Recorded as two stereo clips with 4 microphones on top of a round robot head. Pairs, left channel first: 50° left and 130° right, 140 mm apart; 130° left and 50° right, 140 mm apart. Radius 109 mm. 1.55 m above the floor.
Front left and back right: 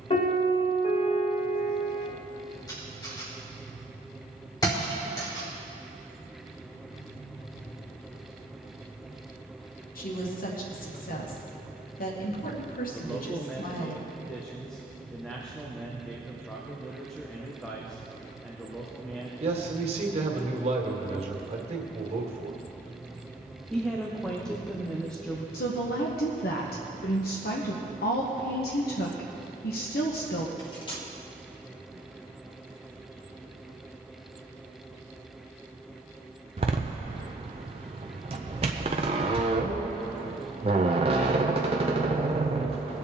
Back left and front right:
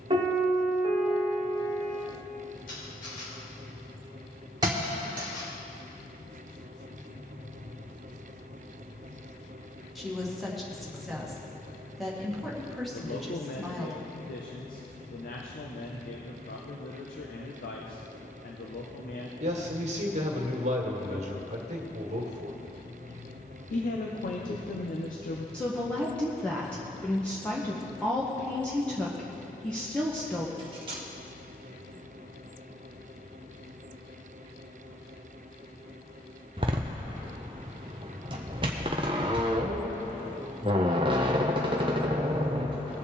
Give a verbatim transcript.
She was such a success that important For local personages men's smiled health at her. conditions, the National Men Victim Drop-in Literature and Advice, and the local Yes, and he management seemed to have a new light on the measure. I think we'll vote for it. He had acquainted the minister. So the lad did that, but in spite of all the pains he took, he still spilled.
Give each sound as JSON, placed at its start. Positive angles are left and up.
{"t": 0.1, "sound": "a piano", "azimuth_deg": 5, "distance_m": 1.7}
{"t": 2.7, "sound": "a camera shutter", "azimuth_deg": 115, "distance_m": 5.0}
{"t": 4.6, "sound": "a thud", "azimuth_deg": 0, "distance_m": 1.2}
{"t": 9.9, "sound": "a woman speaking", "azimuth_deg": 40, "distance_m": 2.0}
{"t": 12.9, "sound": "a man speaking", "azimuth_deg": 135, "distance_m": 1.1}
{"t": 19.4, "sound": "a man speaking", "azimuth_deg": -85, "distance_m": 1.8}
{"t": 23.7, "sound": "a woman speaking", "azimuth_deg": 135, "distance_m": 1.1}
{"t": 25.5, "sound": "a woman speaking", "azimuth_deg": 50, "distance_m": 0.9}
{"t": 30.6, "sound": "cutlery clinking", "azimuth_deg": 0, "distance_m": 1.1}
{"t": 36.6, "sound": "a door slam", "azimuth_deg": -95, "distance_m": 0.6}